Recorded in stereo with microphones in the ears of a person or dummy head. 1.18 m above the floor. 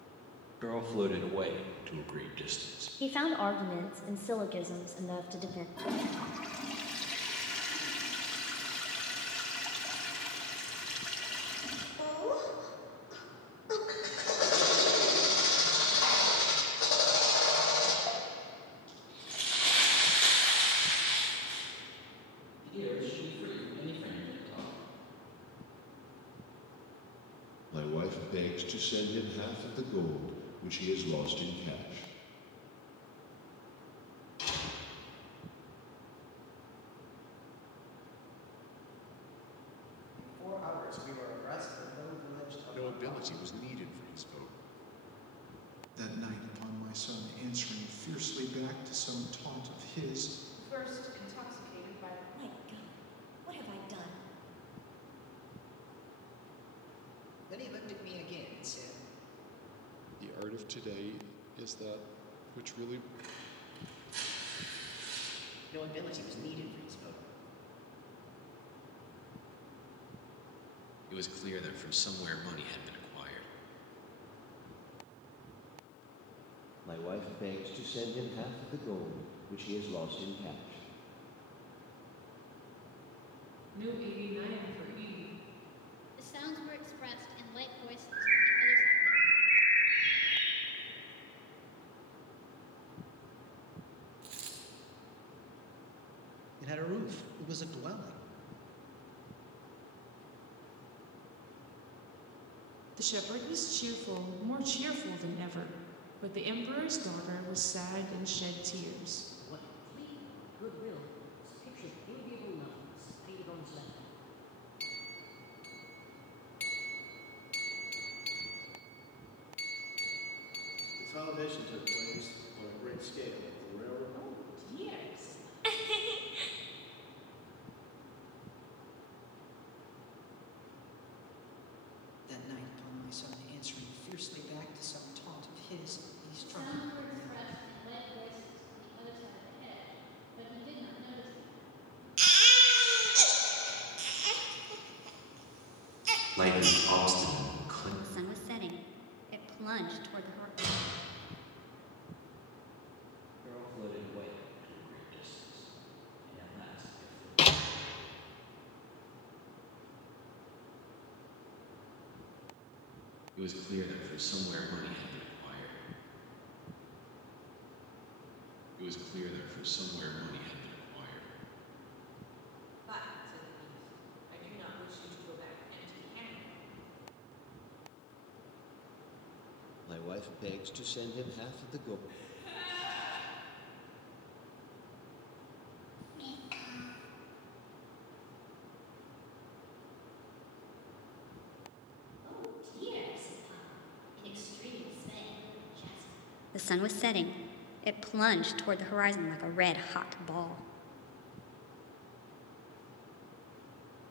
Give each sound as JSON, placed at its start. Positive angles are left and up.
{"t": 0.6, "sound": "a man speaking", "side_deg": 0, "distance_m": 1.3}
{"t": 3.0, "sound": "a woman speaking", "side_deg": 10, "distance_m": 0.7}
{"t": 5.8, "sound": "a toilet flushing", "side_deg": 5, "distance_m": 1.8}
{"t": 12.0, "sound": "laughter", "side_deg": 65, "distance_m": 2.5}
{"t": 13.9, "sound": "a drill", "side_deg": 60, "distance_m": 1.4}
{"t": 18.1, "sound": "crumpling", "side_deg": 10, "distance_m": 3.5}
{"t": 22.6, "sound": "a man speaking", "side_deg": 40, "distance_m": 6.0}
{"t": 24.6, "sound": "a snare drum", "side_deg": 35, "distance_m": 2.5}
{"t": 27.7, "sound": "a man speaking", "side_deg": 65, "distance_m": 1.2}
{"t": 34.4, "sound": "a door slam", "side_deg": 50, "distance_m": 5.5}
{"t": 40.1, "sound": "a man speaking", "side_deg": 40, "distance_m": 4.0}
{"t": 42.7, "sound": "a man speaking", "side_deg": 60, "distance_m": 1.0}
{"t": 46.0, "sound": "a man speaking", "side_deg": -60, "distance_m": 1.3}
{"t": 50.6, "sound": "a woman speaking", "side_deg": 60, "distance_m": 3.5}
{"t": 52.4, "sound": "a woman speaking", "side_deg": -30, "distance_m": 1.2}
{"t": 57.5, "sound": "a man speaking", "side_deg": 70, "distance_m": 3.0}
{"t": 60.2, "sound": "a man speaking", "side_deg": -35, "distance_m": 0.5}
{"t": 63.1, "sound": "tearing paper", "side_deg": -65, "distance_m": 6.0}
{"t": 65.7, "sound": "a man speaking", "side_deg": 55, "distance_m": 3.5}
{"t": 71.1, "sound": "a man speaking", "side_deg": 60, "distance_m": 1.3}
{"t": 76.8, "sound": "a man speaking", "side_deg": 15, "distance_m": 0.8}
{"t": 83.7, "sound": "a woman speaking", "side_deg": -60, "distance_m": 2.0}
{"t": 86.2, "sound": "a woman speaking", "side_deg": 40, "distance_m": 1.5}
{"t": 88.1, "sound": "a bird", "side_deg": -60, "distance_m": 6.0}
{"t": 94.2, "sound": "a dropped coin", "side_deg": -30, "distance_m": 0.7}
{"t": 96.6, "sound": "a man speaking", "side_deg": -50, "distance_m": 1.0}
{"t": 103.0, "sound": "a woman speaking", "side_deg": -65, "distance_m": 1.2}
{"t": 109.4, "sound": "a man speaking", "side_deg": 45, "distance_m": 1.0}
{"t": 114.8, "sound": "a clink", "side_deg": 10, "distance_m": 2.5}
{"t": 121.0, "sound": "a man speaking", "side_deg": 75, "distance_m": 3.5}
{"t": 124.1, "sound": "a woman speaking", "side_deg": 20, "distance_m": 2.0}
{"t": 125.6, "sound": "a giggle", "side_deg": -5, "distance_m": 0.7}
{"t": 132.3, "sound": "a man speaking", "side_deg": 80, "distance_m": 1.9}
{"t": 136.4, "sound": "a woman speaking", "side_deg": -35, "distance_m": 2.0}
{"t": 142.2, "sound": "a baby crying", "side_deg": -35, "distance_m": 0.9}
{"t": 146.4, "sound": "a man speaking", "side_deg": -85, "distance_m": 3.5}
{"t": 148.0, "sound": "a woman speaking", "side_deg": -80, "distance_m": 1.0}
{"t": 150.6, "sound": "a door slam", "side_deg": -40, "distance_m": 5.0}
{"t": 153.4, "sound": "a man speaking", "side_deg": -15, "distance_m": 2.5}
{"t": 157.4, "sound": "a door slam", "side_deg": 30, "distance_m": 0.5}
{"t": 163.4, "sound": "a man speaking", "side_deg": -70, "distance_m": 1.4}
{"t": 168.8, "sound": "a man speaking", "side_deg": -50, "distance_m": 1.4}
{"t": 172.9, "sound": "a woman speaking", "side_deg": -25, "distance_m": 3.5}
{"t": 179.9, "sound": "a man speaking", "side_deg": 25, "distance_m": 0.5}
{"t": 182.1, "sound": "a gasp", "side_deg": 70, "distance_m": 3.5}
{"t": 186.0, "sound": "a child speaking", "side_deg": 60, "distance_m": 2.0}
{"t": 192.2, "sound": "a woman speaking", "side_deg": -35, "distance_m": 5.5}
{"t": 196.5, "sound": "a woman speaking", "side_deg": 65, "distance_m": 0.5}